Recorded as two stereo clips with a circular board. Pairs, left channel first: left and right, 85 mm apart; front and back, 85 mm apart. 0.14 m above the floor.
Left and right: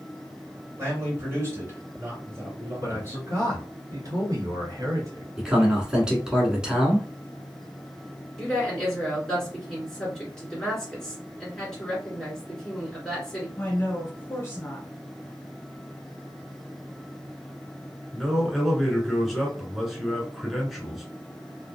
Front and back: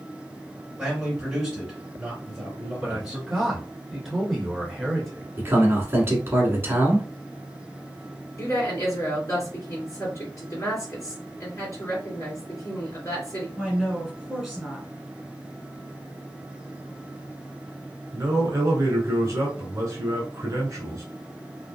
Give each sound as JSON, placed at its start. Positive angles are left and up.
{"t": 0.8, "sound": "a man speaking", "azimuth_deg": -100, "distance_m": 1.9}
{"t": 2.8, "sound": "a man speaking", "azimuth_deg": -90, "distance_m": 1.5}
{"t": 5.4, "sound": "a man speaking", "azimuth_deg": -160, "distance_m": 1.1}
{"t": 8.4, "sound": "a woman speaking", "azimuth_deg": 10, "distance_m": 2.0}
{"t": 13.6, "sound": "a woman speaking", "azimuth_deg": 90, "distance_m": 1.2}
{"t": 18.1, "sound": "a man speaking", "azimuth_deg": 180, "distance_m": 1.3}